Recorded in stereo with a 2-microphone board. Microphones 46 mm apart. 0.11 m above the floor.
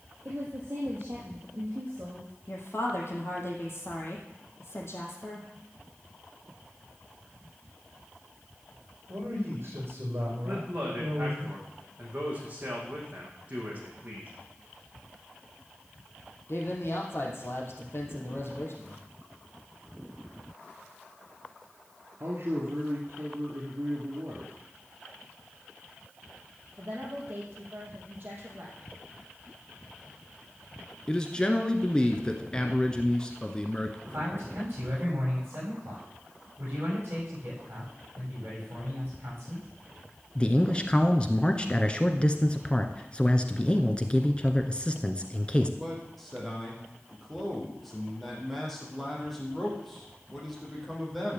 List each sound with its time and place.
0.2 s a woman speaking: 50° right (ahead or behind), 3 m
2.5 s a woman speaking: 55° left (ahead or behind), 4 m
9.1 s a man speaking: 55° right (ahead or behind), 5.5 m
10.4 s a man speaking: 35° right (ahead or behind), 5.5 m
16.5 s a man speaking: 55° left (ahead or behind), 3.5 m
22.2 s a man speaking: 50° right (ahead or behind), 2.5 m
26.8 s a woman speaking: 40° right (ahead or behind), 3.5 m
31.1 s a man speaking: 20° left (ahead or behind), 1.1 m
34.1 s a man speaking: 55° right (ahead or behind), 8.5 m
40.4 s a man speaking: 20° left (ahead or behind), 1.2 m
45.8 s a man speaking: 5° right (ahead or behind), 5 m